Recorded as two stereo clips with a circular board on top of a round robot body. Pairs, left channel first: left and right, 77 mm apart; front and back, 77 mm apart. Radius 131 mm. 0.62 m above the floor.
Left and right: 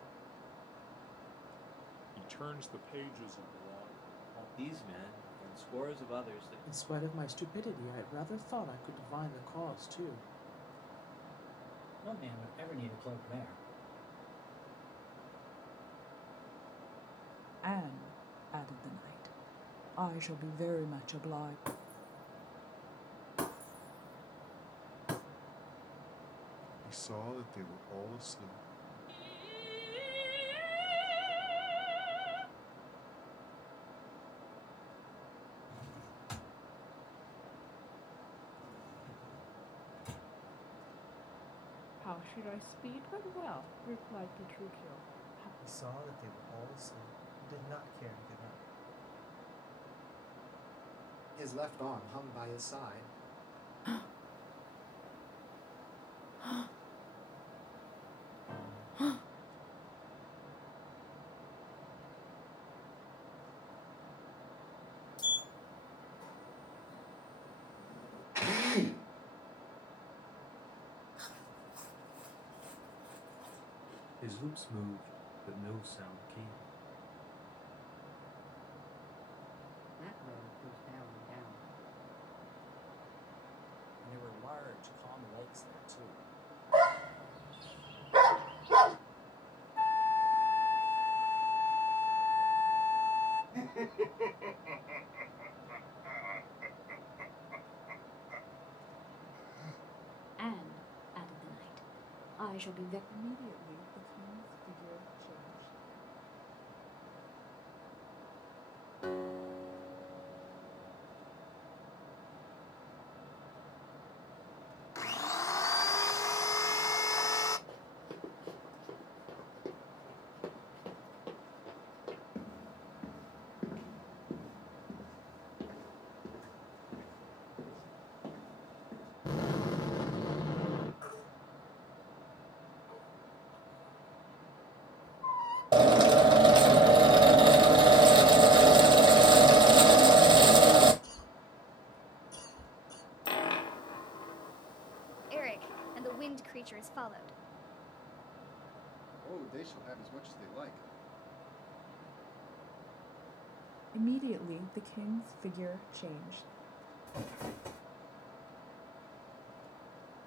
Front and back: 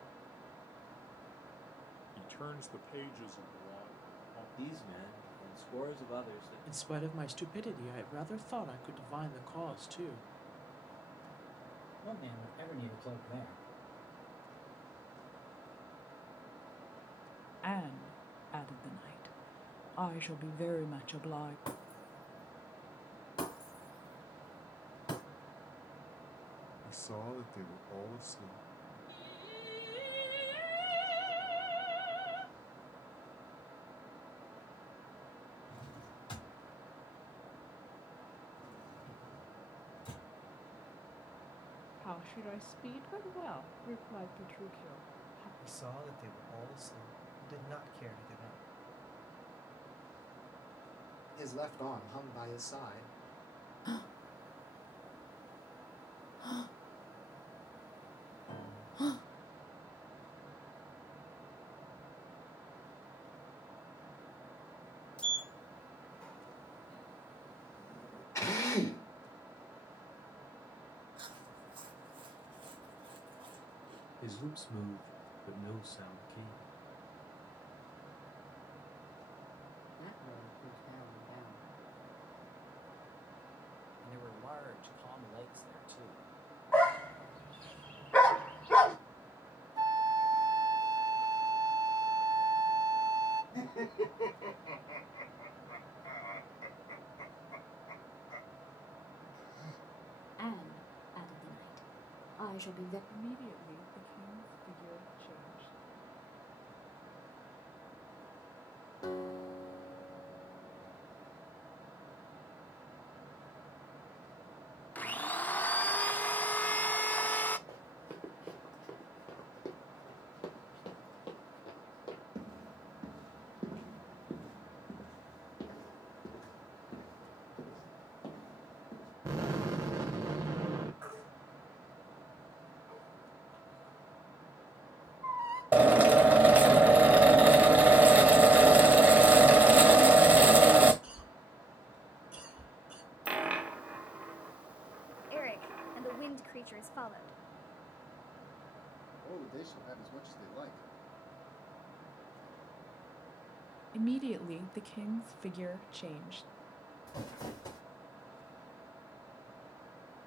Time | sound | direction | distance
2.2 | a man speaking | 50° left | 0.6 m
4.6 | a man speaking | 5° right | 0.9 m
6.7 | a woman speaking | 95° left | 1.0 m
12.0 | a man speaking | 5° left | 1.9 m
17.6 | a woman speaking | 60° right | 0.7 m
21.7 | breaking glass | 25° right | 3 m
26.8 | a man speaking | 10° left | 0.8 m
29.1 | singing | 15° right | 1.4 m
35.7 | a drawer | 5° right | 1.9 m
42.0 | a woman speaking | 55° left | 0.6 m
45.6 | a man speaking | 95° right | 1.3 m
51.4 | a man speaking | 40° right | 1.8 m
53.9 | a gasp | 20° left | 0.7 m
58.5 | a piano | 10° right | 2.0 m
65.2 | a sliding door | 80° left | 0.7 m
68.3 | a drill | 40° right | 1.7 m
71.2 | chewing | 165° right | 0.5 m
74.2 | a man speaking | 25° right | 2 m
80.0 | a man speaking | 15° right | 2 m
84.0 | a man speaking | 120° right | 1.3 m
86.7 | a dog barking | 70° right | 1.0 m
89.8 | a flute | 150° left | 0.6 m
93.5 | laughter | 15° right | 2.5 m
100.4 | a woman speaking | 15° left | 1.4 m
103.1 | a woman speaking | 65° right | 0.8 m
109.0 | a guitar | 15° left | 1.5 m
115.0 | a blender | 60° left | 0.6 m
117.7 | running footsteps | 130° right | 1.0 m
122.3 | footsteps | 155° left | 1.2 m
129.2 | an explosion | 130° left | 0.6 m
131.0 | a baby crying | 120° left | 1.4 m
135.7 | a drill | 110° right | 0.9 m
141.0 | a cough | 110° left | 1.3 m
143.2 | a dropped coin | 105° left | 0.5 m
145.3 | a woman speaking | 5° left | 0.5 m
149.2 | a man speaking | 10° left | 1.1 m
153.9 | a woman speaking | 90° right | 0.7 m
157.1 | crumpling | 30° right | 3 m